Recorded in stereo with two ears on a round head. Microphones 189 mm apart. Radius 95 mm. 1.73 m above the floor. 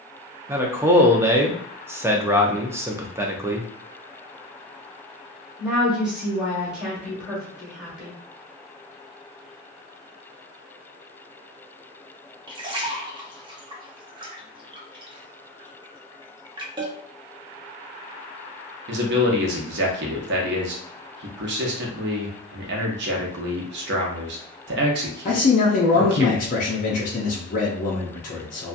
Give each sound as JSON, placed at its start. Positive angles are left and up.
{"t": 0.5, "sound": "a man speaking", "side_deg": -10, "distance_m": 0.5}
{"t": 5.6, "sound": "a woman speaking", "side_deg": -5, "distance_m": 1.0}
{"t": 12.5, "sound": "a splash", "side_deg": -20, "distance_m": 0.7}
{"t": 18.9, "sound": "a man speaking", "side_deg": -50, "distance_m": 0.7}
{"t": 25.2, "sound": "a man speaking", "side_deg": 40, "distance_m": 0.6}